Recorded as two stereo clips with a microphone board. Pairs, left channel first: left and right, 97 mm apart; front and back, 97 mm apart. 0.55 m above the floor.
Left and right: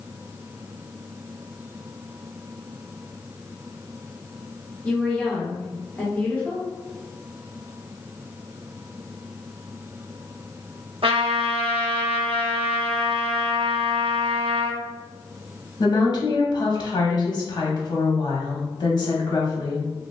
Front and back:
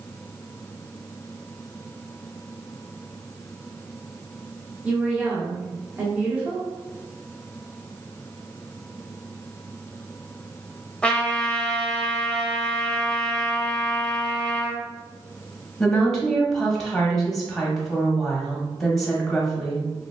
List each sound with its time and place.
4.8 s a woman speaking: 135° left, 0.8 m
11.0 s a trumpet: 80° right, 0.5 m
15.8 s a woman speaking: 85° left, 0.9 m